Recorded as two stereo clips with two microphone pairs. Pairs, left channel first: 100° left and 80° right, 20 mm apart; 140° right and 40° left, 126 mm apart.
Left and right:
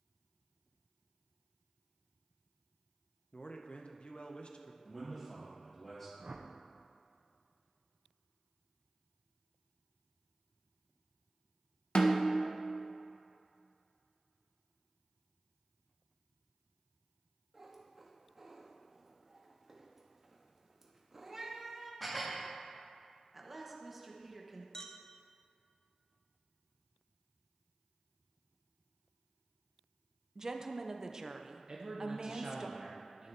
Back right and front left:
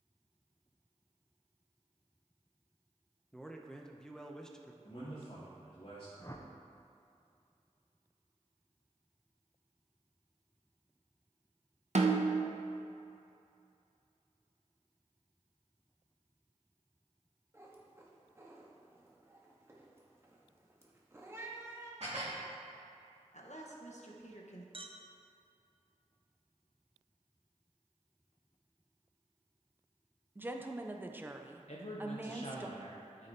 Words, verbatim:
Lord, it grant of you well wished for. And when the Father had blessed them, Gentlemen of the jury, Edward a man stoned.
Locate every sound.
3.3 s a man speaking: 135° left, 0.6 m
4.8 s a man speaking: straight behind, 3 m
6.2 s a whoosh: 80° right, 0.7 m
11.9 s a snare drum: 65° left, 0.7 m
17.5 s a cat meowing: 15° right, 1.2 m
22.0 s dishes clattering: 15° left, 2 m
23.3 s a woman speaking: 160° right, 1.2 m
24.7 s a clink: 50° left, 0.6 m
30.4 s a woman speaking: 30° right, 0.6 m
31.7 s a man speaking: 110° right, 1.0 m